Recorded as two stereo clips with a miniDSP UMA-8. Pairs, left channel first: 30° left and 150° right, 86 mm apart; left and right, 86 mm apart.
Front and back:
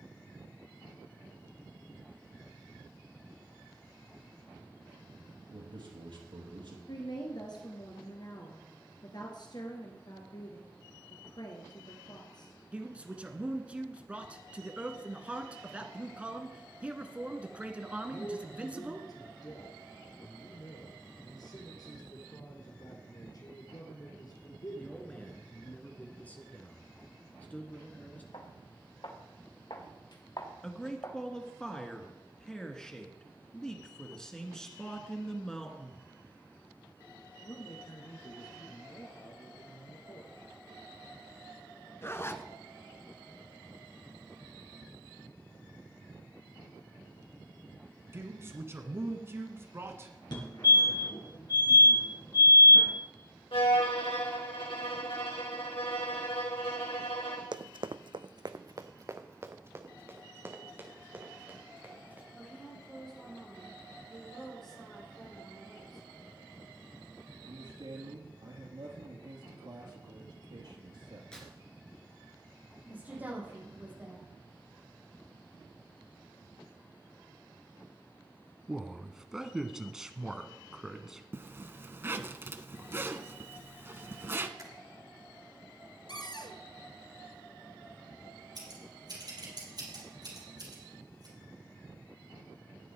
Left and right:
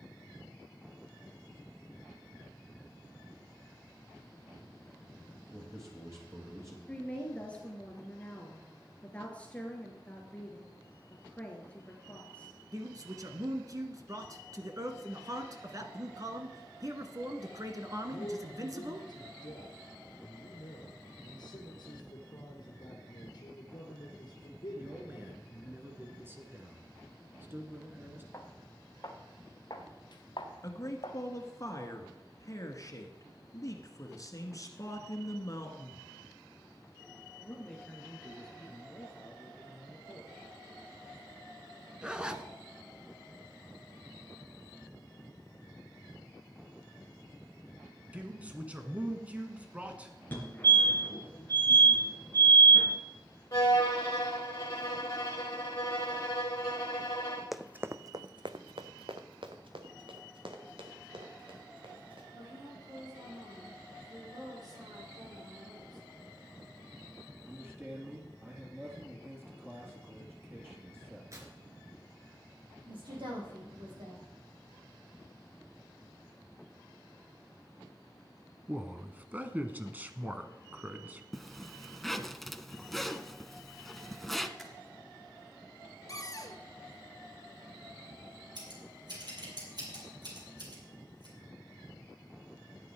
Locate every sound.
5.5 s a man speaking: 145° right, 4 m
6.9 s a woman speaking: 15° left, 2.5 m
12.7 s a man speaking: 80° right, 1.5 m
18.1 s a man speaking: 65° left, 3 m
24.8 s a man speaking: 35° right, 2 m
28.3 s footsteps: 30° left, 3.5 m; by 31.2 s 80° left, 2.5 m
30.6 s a man speaking: 105° left, 1.8 m
37.4 s a man speaking: 10° left, 3 m
42.0 s a zipper: 15° right, 0.8 m
48.1 s a man speaking: 150° right, 1.6 m
50.3 s a fire alarm: 30° left, 3.5 m
53.5 s a violin: 40° left, 3 m
57.5 s running footsteps: straight behind, 0.6 m; by 62.2 s 80° right, 4 m
62.3 s a woman speaking: 55° right, 5 m
67.5 s a man speaking: 155° right, 3.5 m
71.3 s tearing paper: 50° right, 2.5 m
72.9 s a woman speaking: 80° right, 7 m
78.7 s a man speaking: 75° right, 1.0 m
81.3 s a zipper: 175° left, 0.7 m
84.6 s tapping: straight behind, 2.5 m
86.1 s a cupboard door: 50° left, 1.1 m
88.5 s scissors: 120° right, 4 m